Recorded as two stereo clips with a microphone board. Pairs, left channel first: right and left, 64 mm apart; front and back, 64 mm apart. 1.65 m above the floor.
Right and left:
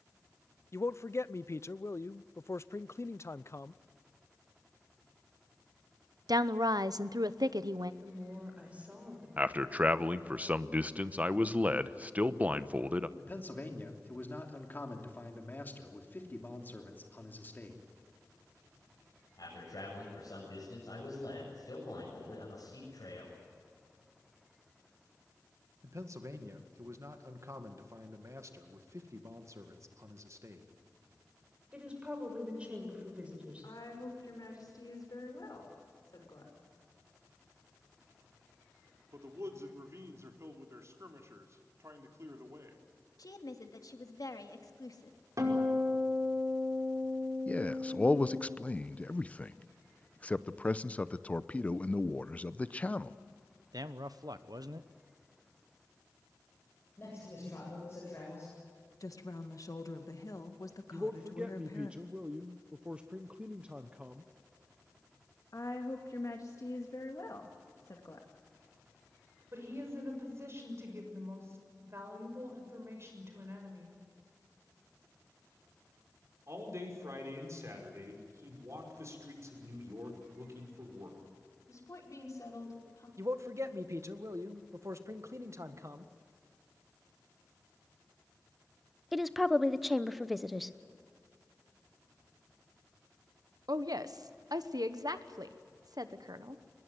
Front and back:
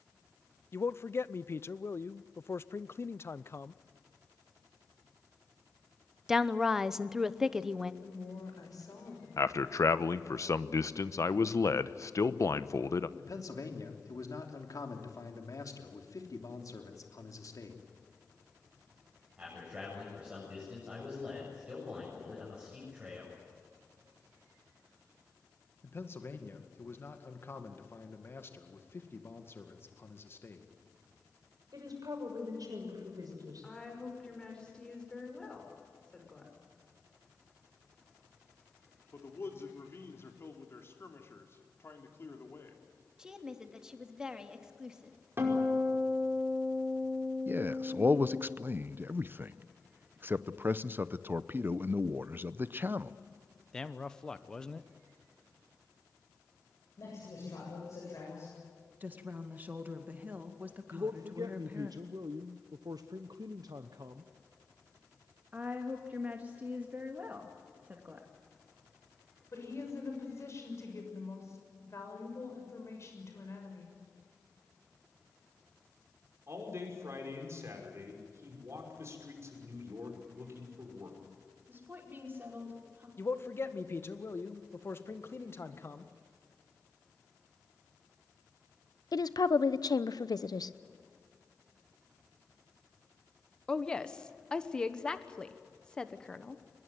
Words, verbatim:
You won't forget me, Peter, will you, before spring cleaning time come? Down the rise and through a thicket he went. After traveling for some distance, I was led, still blindfolded. In Pennsylvania, it was not uncommon to find a master with fifty bondservants on his estate. After traveling for some distance, I was led, still blindfolded, up a steep trail. In Pennsylvania, it was not uncommon to find a master with fifty bondservants on his estate. It is probably the chamber for visitors. I hope your majesty is very well, said Gladys. But the woods and ravines are filled with their skirmishers, trying to clear the way. She admitted that she was very exclusive. Yes, all was explained, everything, except the presence of the torpedo in the waters of the channel. Damn rough luck, wasn't it? Next to his travel was a dress. Just round the shoulder of the hill was the cottage where her parents... You won't forget me, Peter, will you, before spring cleaning time come? I hope your majesty is very well, said Gladys. But he is in a position to give the most valuable information to an enemy. All day Friday and Saturday, he walked the streets of New York looking for work. This point being settled... You won't forget me, Peter, will you, before spring cleaning time come? It is probably the chamber for visitors. Oh, yes, I see exactly, said the colonel.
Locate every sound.
0.7 s a man speaking: 50° right, 0.5 m
6.3 s a woman speaking: 95° left, 0.8 m
8.0 s a woman speaking: 20° left, 5.5 m
9.4 s a man speaking: 25° left, 0.9 m
13.2 s a man speaking: 30° right, 3 m
19.4 s a man speaking: 105° right, 8 m
25.8 s a man speaking: 50° left, 2 m
31.7 s a woman speaking: 160° left, 7 m
33.6 s a woman speaking: 80° right, 6 m
39.1 s a man speaking: 50° left, 3 m
43.2 s a woman speaking: 105° right, 2 m
45.4 s a guitar: 125° left, 5 m
47.5 s a man speaking: 145° right, 0.6 m
53.7 s a man speaking: 80° left, 1.1 m
57.0 s a man speaking: 35° right, 8.5 m
59.0 s a woman speaking: 120° right, 2.0 m
60.9 s a man speaking: 165° left, 1.0 m
65.5 s a woman speaking: 115° right, 2.0 m
69.5 s a woman speaking: 45° left, 6.5 m
76.5 s a man speaking: 135° left, 5.5 m
81.7 s a woman speaking: 125° right, 5.5 m
83.2 s a man speaking: 50° left, 1.6 m
89.1 s a woman speaking: straight ahead, 0.8 m
93.7 s a woman speaking: 75° left, 1.3 m